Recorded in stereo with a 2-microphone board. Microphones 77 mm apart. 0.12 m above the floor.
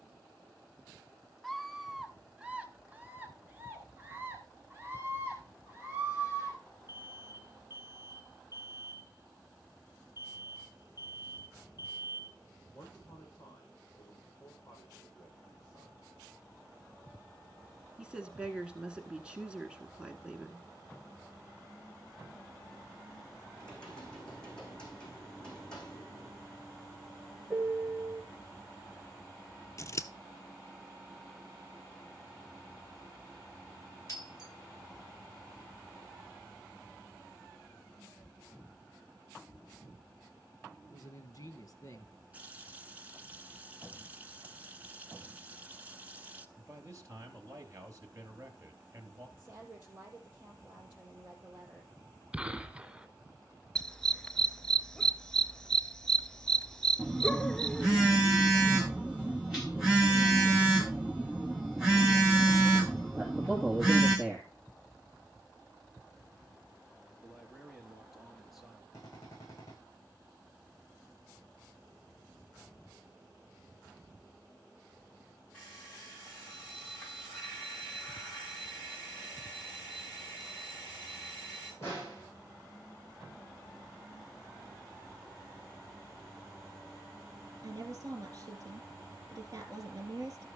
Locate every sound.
1.4 s a scream: centre (ahead or behind), 1.2 m; by 6.6 s 25° right (ahead or behind), 3 m
6.9 s an alarm: 55° left (ahead or behind), 5.5 m
12.7 s a man speaking: 35° left (ahead or behind), 6.5 m
18.0 s a woman speaking: 10° right (ahead or behind), 1.1 m
23.6 s typing on a keyboard: 15° left (ahead or behind), 5 m
27.5 s a piano: 25° right (ahead or behind), 0.9 m
29.8 s scissors: 40° left (ahead or behind), 0.7 m
34.1 s breaking glass: 40° left (ahead or behind), 8 m
40.9 s a man speaking: 45° left (ahead or behind), 3 m
42.3 s a running tap: 20° right (ahead or behind), 0.8 m
46.6 s a man speaking: 35° right (ahead or behind), 2.5 m
49.4 s a woman speaking: 25° right (ahead or behind), 3.5 m
52.3 s a gunshot: 15° right (ahead or behind), 1.7 m
53.8 s a dog barking: 5° left (ahead or behind), 0.6 m
57.0 s a phone buzzing: 5° right (ahead or behind), 3.5 m
63.2 s a man speaking: 10° right (ahead or behind), 2.5 m
67.2 s a man speaking: centre (ahead or behind), 2.5 m
68.9 s a drill: 40° left (ahead or behind), 9.5 m
75.5 s an alarm clock: 25° left (ahead or behind), 6 m
81.8 s a snare drum: 35° left (ahead or behind), 8 m
87.6 s a woman speaking: 50° right (ahead or behind), 2.5 m